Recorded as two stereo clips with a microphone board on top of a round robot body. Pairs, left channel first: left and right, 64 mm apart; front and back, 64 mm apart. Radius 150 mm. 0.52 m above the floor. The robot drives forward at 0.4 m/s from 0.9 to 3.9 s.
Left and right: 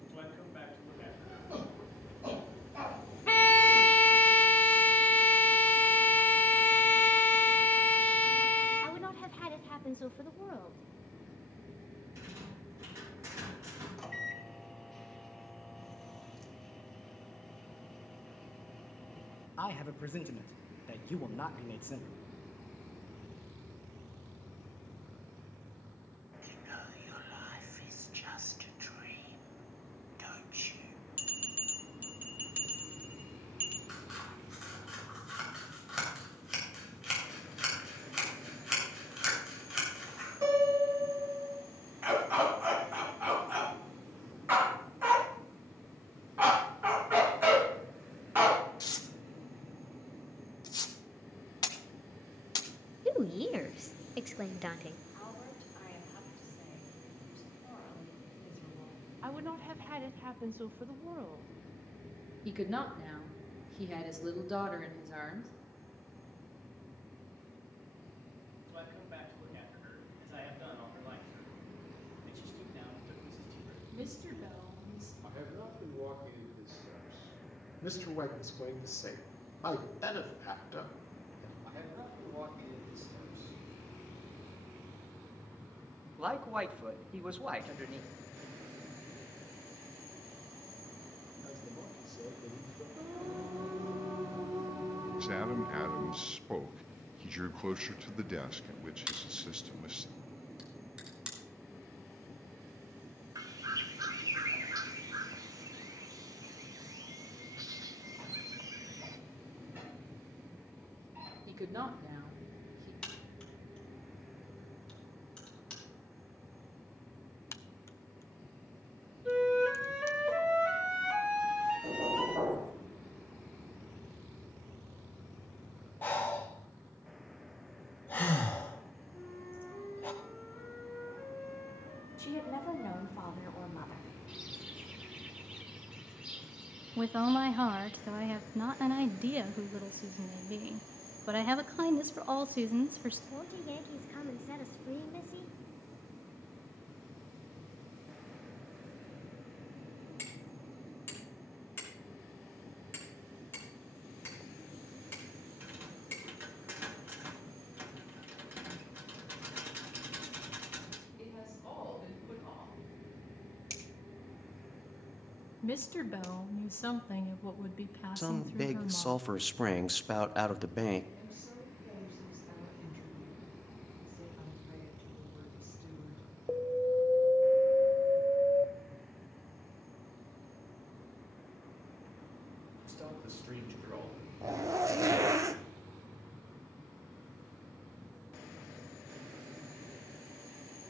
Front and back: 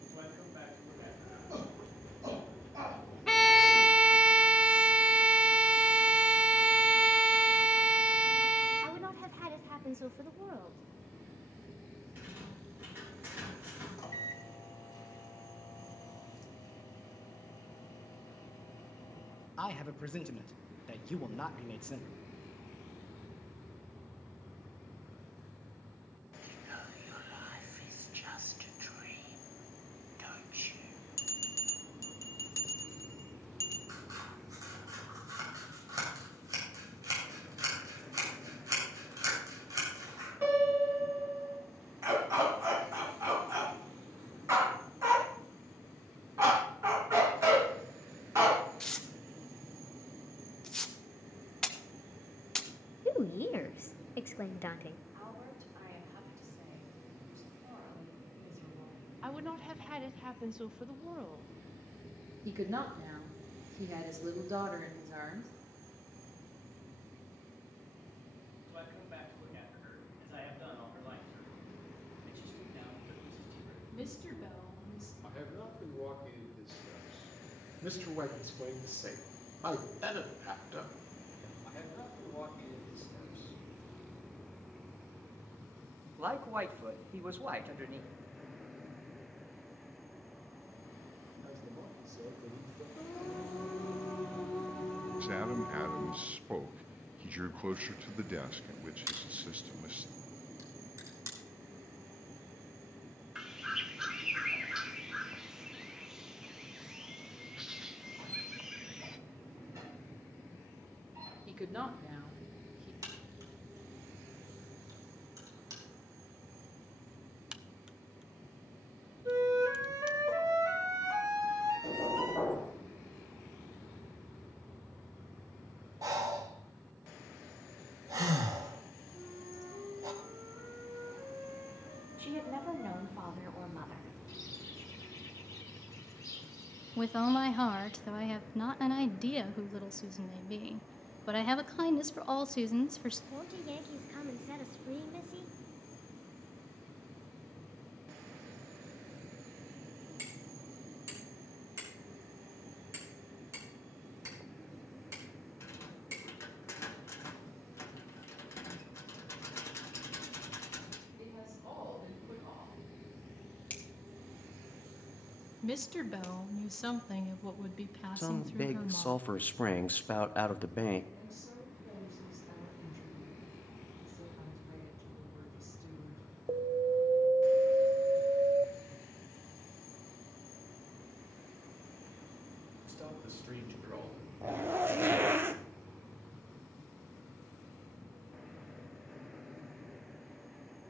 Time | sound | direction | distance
0.1 | a man speaking | 165° left | 7 m
1.5 | a shout | 150° right | 9 m
3.3 | a violin | 80° left | 0.8 m
8.8 | a woman speaking | 150° left | 0.9 m
12.2 | a rattle | 125° right | 5 m
14.0 | a microwave | 5° left | 1.2 m
19.6 | a man speaking | 65° left | 1.2 m
26.4 | whispering | 135° right | 0.9 m
31.2 | a bell | 30° right | 1.0 m
33.9 | scissors | 175° right | 6.5 m
40.4 | a piano | 125° right | 2.5 m
42.0 | a dog barking | 145° right | 4 m
48.8 | tearing paper | 80° left | 0.6 m
53.0 | a woman speaking | 5° right | 0.9 m
55.1 | a woman speaking | 155° left | 4 m
59.2 | a woman speaking | 115° right | 0.7 m
62.5 | a woman speaking | 170° right | 1.8 m
68.7 | a man speaking | 125° right | 8.5 m
73.9 | a woman speaking | 80° right | 2.5 m
75.2 | a man speaking | 90° right | 2 m
77.8 | a man speaking | 125° left | 1.8 m
81.7 | a man speaking | 60° right | 4 m
86.2 | a man speaking | 150° right | 1.3 m
91.4 | a man speaking | 175° left | 2.5 m
93.0 | singing | 80° right | 2 m
95.2 | a man speaking | 150° right | 0.6 m
99.1 | a crack | 165° right | 3.5 m
103.3 | a bird | 100° right | 0.8 m
108.2 | a squeak | 145° right | 8 m
111.5 | a woman speaking | 105° right | 1.6 m
113.0 | a crack | 165° left | 3.5 m
117.5 | a crack | 110° left | 0.8 m
119.2 | a flute | 165° right | 1.8 m
121.8 | knocking | 85° right | 4 m
126.0 | breathing | 150° left | 0.8 m
129.1 | a flute | 160° left | 4 m
132.2 | a woman speaking | 125° left | 2.0 m
134.3 | a bird | 20° right | 1.6 m
137.0 | a woman speaking | 65° right | 0.7 m
143.3 | a woman speaking | 120° left | 0.9 m
150.2 | hammering | 145° left | 4 m
155.6 | a rattle | 35° right | 1.5 m
161.2 | a woman speaking | 175° left | 7 m
163.7 | a finger snap | 60° right | 2 m
165.6 | a woman speaking | 85° left | 1.2 m
168.2 | a man speaking | straight ahead | 0.8 m
171.2 | a woman speaking | 150° right | 8 m
176.5 | an alarm | 170° left | 0.8 m
182.8 | a man speaking | 130° right | 3 m
184.4 | a zipper | 125° right | 0.7 m